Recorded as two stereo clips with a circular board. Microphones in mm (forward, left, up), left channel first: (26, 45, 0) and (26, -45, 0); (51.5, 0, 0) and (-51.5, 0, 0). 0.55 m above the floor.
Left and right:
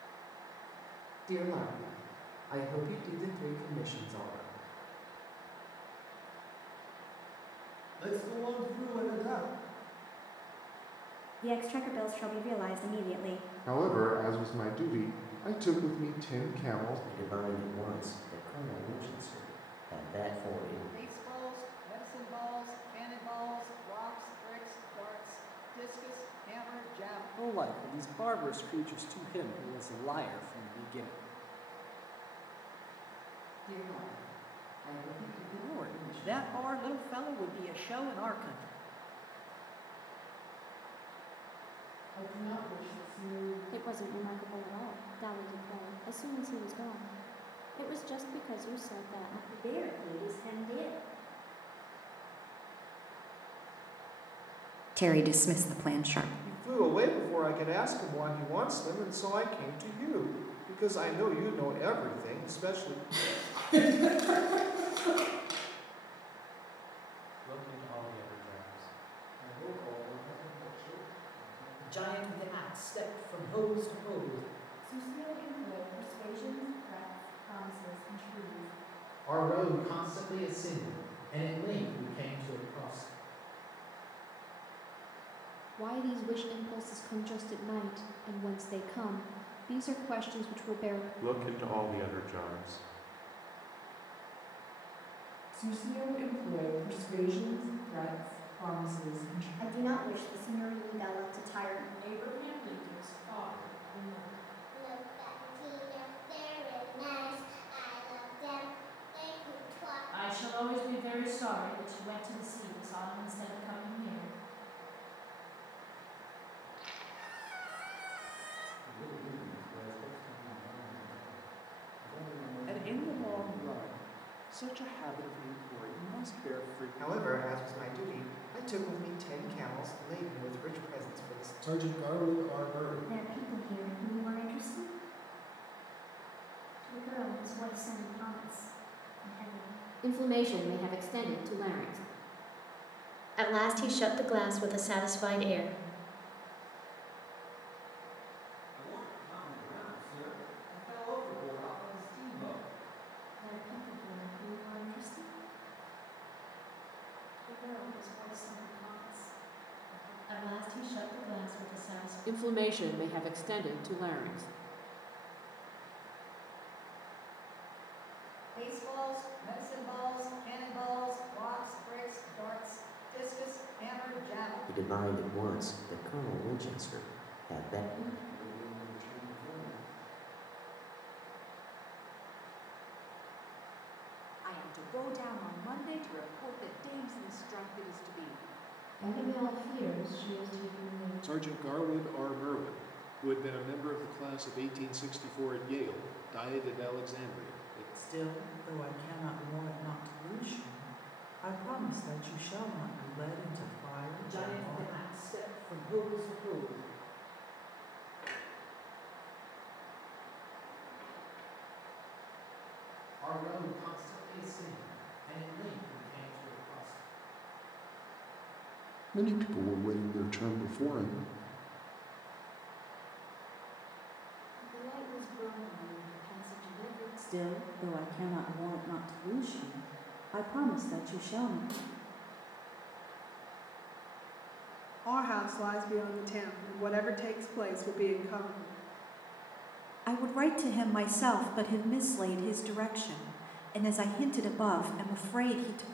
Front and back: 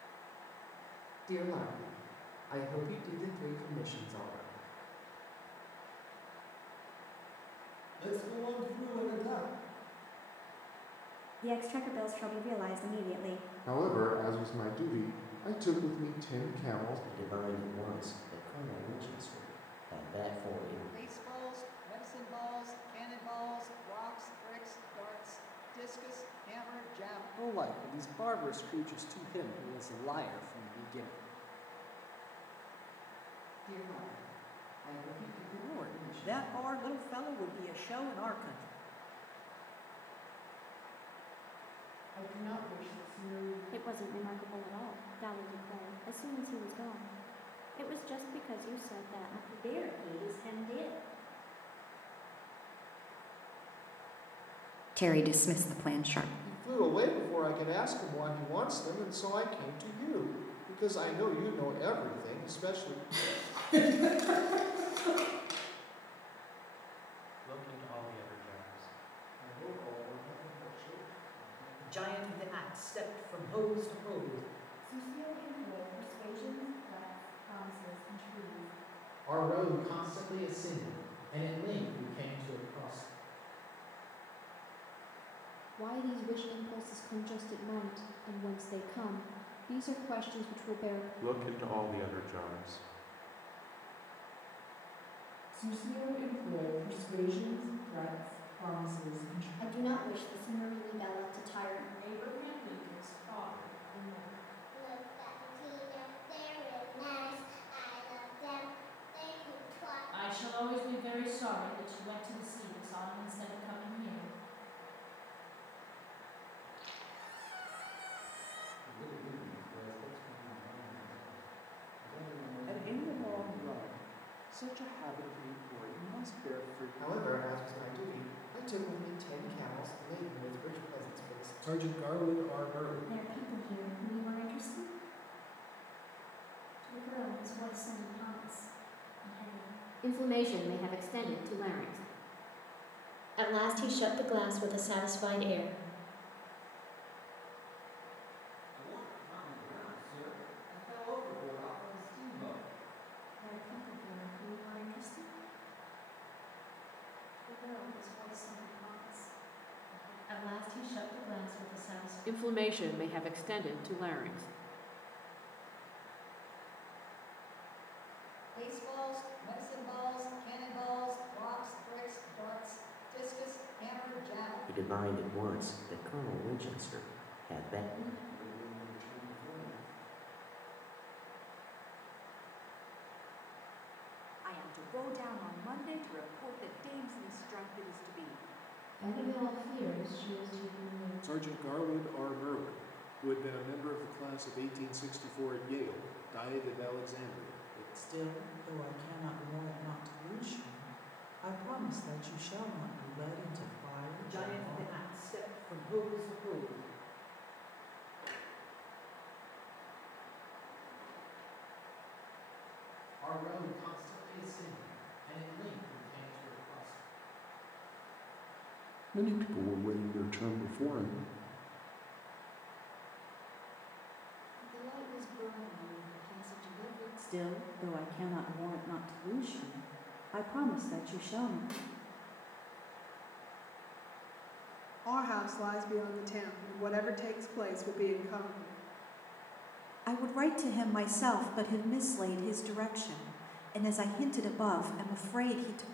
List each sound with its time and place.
1.3 s a woman speaking: 50° right, 1.6 m
8.0 s a man speaking: 15° right, 3 m
11.4 s a woman speaking: 140° left, 0.8 m
13.7 s a man speaking: 20° left, 0.9 m
17.1 s a man speaking: 150° right, 2.5 m
20.9 s a woman speaking: 75° right, 1.2 m
27.4 s a man speaking: 45° left, 0.9 m
33.7 s a woman speaking: 60° right, 4.5 m
35.6 s a man speaking: 35° right, 0.9 m
42.1 s a woman speaking: 100° left, 2.5 m
43.7 s a woman speaking: 70° left, 0.9 m
49.5 s a woman speaking: 110° right, 1.3 m
55.0 s a woman speaking: 55° right, 0.7 m
56.5 s a man speaking: 35° right, 1.5 m
63.1 s a giggle: 130° right, 2.5 m
67.5 s a man speaking: 75° right, 2.5 m
69.4 s a man speaking: 85° right, 4 m
71.8 s a man speaking: 100° left, 2.5 m
74.8 s a woman speaking: straight behind, 4.5 m
79.3 s a man speaking: 150° left, 1.8 m
85.8 s a woman speaking: straight ahead, 0.8 m
91.2 s a man speaking: 135° right, 1.2 m
95.5 s a woman speaking: 175° right, 4.5 m
99.6 s a woman speaking: 30° right, 2.5 m
102.0 s a woman speaking: 125° right, 3 m
104.7 s singing: 55° right, 4 m
110.1 s a woman speaking: 145° right, 3 m
116.7 s a squeak: 165° right, 1.0 m
118.8 s a man speaking: 150° right, 3 m
122.7 s a woman speaking: 175° right, 1.2 m
127.0 s a man speaking: 5° left, 2.5 m
131.6 s a man speaking: 110° right, 2.5 m
133.1 s a woman speaking: 15° right, 4 m
140.0 s a woman speaking: 55° right, 1.2 m
143.4 s a woman speaking: 175° right, 1.5 m
148.7 s a man speaking: 130° left, 4.5 m
153.4 s a woman speaking: 60° right, 3.5 m
160.3 s a woman speaking: 75° right, 3.5 m
162.3 s a woman speaking: 105° right, 1.0 m
168.6 s a woman speaking: 25° left, 2.5 m
174.7 s a man speaking: 115° left, 1.5 m
177.9 s a man speaking: 135° left, 4 m
184.4 s a woman speaking: 120° left, 1.2 m
189.0 s a woman speaking: 135° left, 6 m
191.2 s a man speaking: 25° right, 1.0 m
197.9 s a woman speaking: 155° left, 1.8 m
204.2 s a man speaking: 110° right, 1.3 m
208.2 s a clunk: 170° left, 2.5 m
213.2 s a man speaking: 45° right, 5 m
219.1 s a man speaking: 160° left, 0.9 m
224.6 s a woman speaking: 160° left, 1.9 m
227.2 s a woman speaking: 110° right, 0.8 m
231.7 s a snare drum: 100° right, 0.9 m
235.1 s a woman speaking: 40° left, 1.2 m
240.1 s a woman speaking: 45° left, 1.0 m